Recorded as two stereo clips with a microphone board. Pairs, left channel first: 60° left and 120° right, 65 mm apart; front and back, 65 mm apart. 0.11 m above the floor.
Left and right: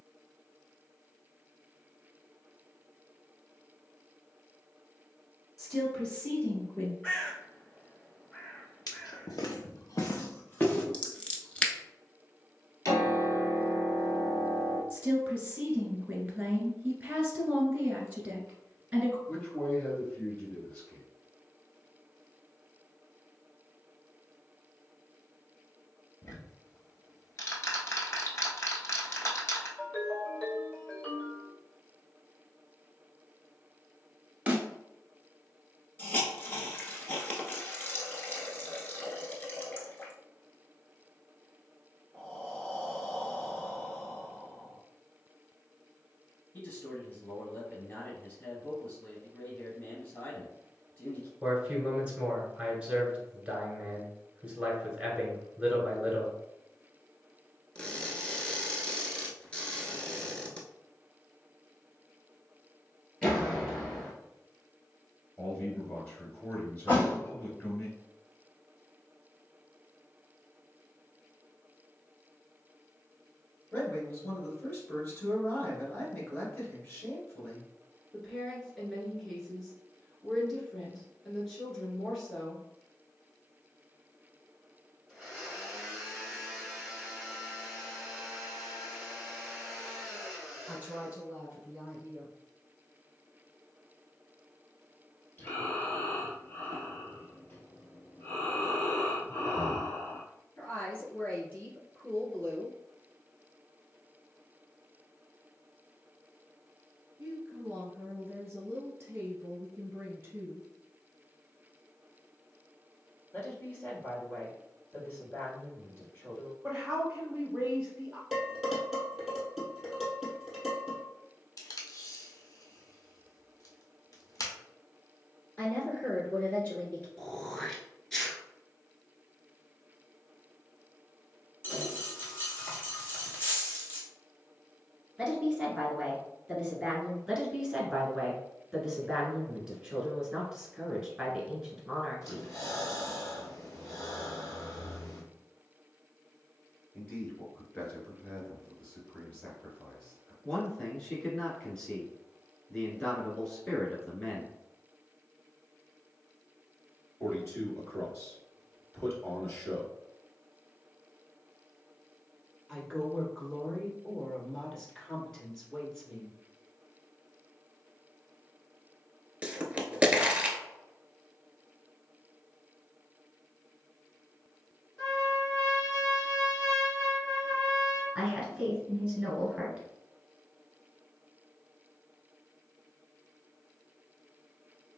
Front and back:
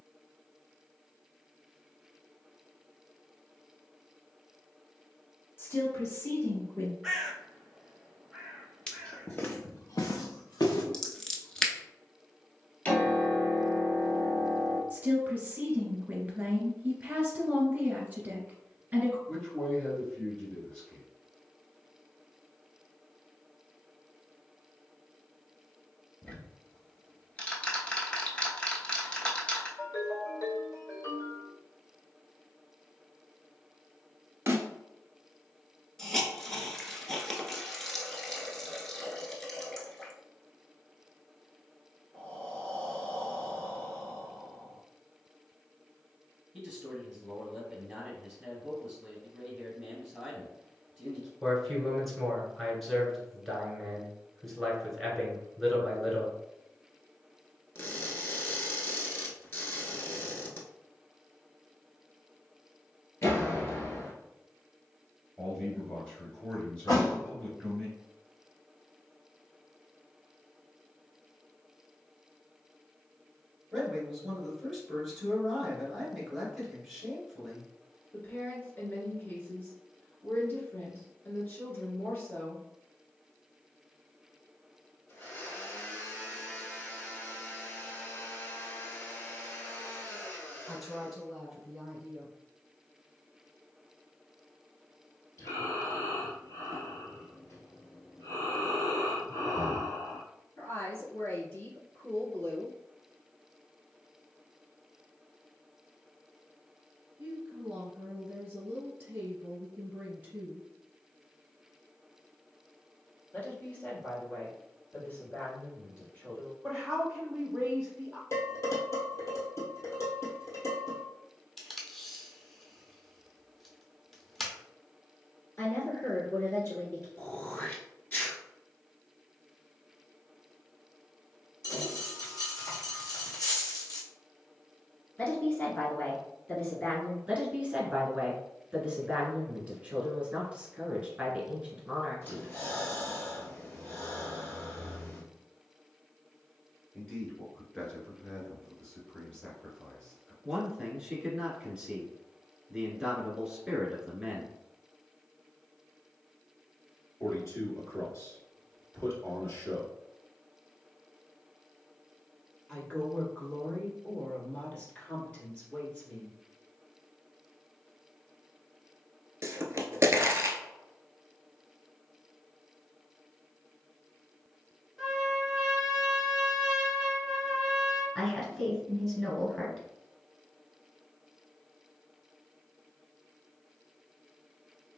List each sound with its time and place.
5.6 s a woman speaking: 30° right, 1.6 m; by 6.9 s 20° left, 1.7 m
7.0 s a bird: 90° left, 1.4 m
8.9 s footsteps: 80° left, 0.8 m; by 10.8 s 5° right, 0.9 m
10.9 s scissors: 55° left, 0.6 m
12.8 s a piano: 65° left, 1.3 m
14.9 s a woman speaking: 160° right, 1.4 m
19.3 s a man speaking: 50° left, 1.8 m
26.2 s ticking: 60° left, 0.7 m
29.8 s a ringtone: 10° right, 1.7 m
34.5 s a snare drum: 170° right, 0.7 m
36.0 s a hiss: 75° left, 0.7 m
42.1 s breathing: 45° left, 1.1 m
46.5 s a man speaking: 90° left, 1.7 m
51.4 s a man speaking: 85° right, 1.2 m
57.8 s crushing: 5° right, 0.7 m
63.2 s a door slam: 15° right, 1.4 m
65.4 s a man speaking: 55° left, 1.9 m
66.9 s a thud: straight ahead, 1.7 m
73.7 s a man speaking: 85° left, 1.7 m
78.1 s a woman speaking: 20° right, 1.2 m
85.1 s a blender: 30° right, 1.4 m
90.7 s a woman speaking: 105° right, 1.5 m
95.4 s breathing: 10° left, 1.5 m
100.6 s a woman speaking: 10° left, 1.9 m
107.2 s a woman speaking: 130° right, 1.3 m
113.3 s a woman speaking: 40° left, 1.9 m
116.6 s a woman speaking: 130° right, 1.1 m
118.3 s dishes clattering: 35° right, 1.7 m
121.6 s tape being pulled: 85° left, 0.7 m
125.6 s a woman speaking: 10° left, 2.0 m
127.2 s throat clearing: 20° right, 0.9 m
131.6 s a dropped coin: 5° left, 1.6 m
135.2 s a woman speaking: 45° right, 1.5 m
137.3 s a woman speaking: 175° right, 1.1 m
142.2 s breathing: 50° left, 1.3 m
146.9 s a man speaking: 60° left, 1.7 m
150.4 s a man speaking: 120° left, 1.3 m
157.2 s a man speaking: 20° left, 1.8 m
162.7 s a woman speaking: 10° right, 1.2 m
169.4 s a pop: 175° left, 0.5 m
175.0 s a trumpet: 110° left, 1.4 m
178.2 s a woman speaking: 75° right, 1.4 m